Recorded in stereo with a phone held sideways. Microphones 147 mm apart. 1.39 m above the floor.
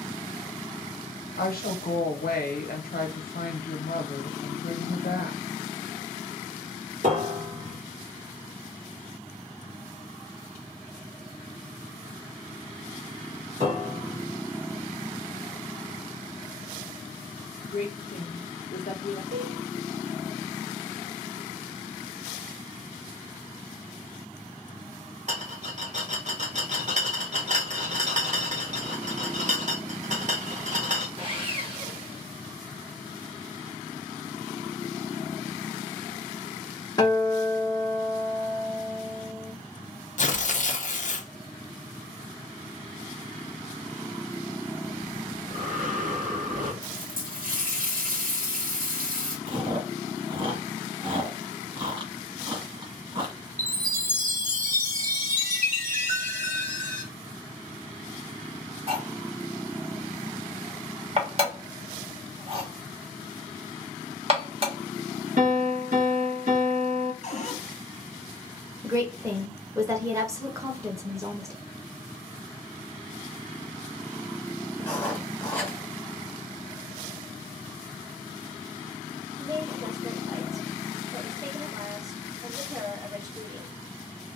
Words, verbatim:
I shall go away and try to find your mother and bring her back. Great thing. Does that mean a thing? The great thing was that he had absolute confidence in his honesty. He made a desperate fight, but was taken at last from the terror of rich booty.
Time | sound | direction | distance
1.4 | a woman speaking | 90° left | 1.0 m
7.0 | a piano | 65° right (ahead or behind) | 1.6 m
13.6 | a piano | 55° right (ahead or behind) | 1.8 m
17.6 | a woman speaking | 55° left (ahead or behind) | 0.7 m
19.3 | a cowbell | 45° right (ahead or behind) | 1.2 m
25.3 | a rattle | 55° right (ahead or behind) | 1.1 m
31.2 | sawing | 35° right (ahead or behind) | 1.0 m
37.0 | a guitar | 30° left (ahead or behind) | 0.9 m
40.2 | tearing paper | 55° left (ahead or behind) | 0.6 m
45.0 | breathing | 60° right (ahead or behind) | 1.0 m
46.8 | a running tap | 70° right (ahead or behind) | 1.7 m
49.5 | chewing | 35° right (ahead or behind) | 1.7 m
53.6 | a chime | 55° right (ahead or behind) | 1.9 m
58.9 | cutlery clinking | 45° right (ahead or behind) | 1.2 m
65.4 | a piano | 65° right (ahead or behind) | 1.2 m
67.2 | a cupboard door | 50° left (ahead or behind) | 0.9 m
68.8 | a woman speaking | 20° right (ahead or behind) | 0.9 m
74.8 | writing | 15° left (ahead or behind) | 1.0 m
79.4 | a woman speaking | 25° right (ahead or behind) | 1.2 m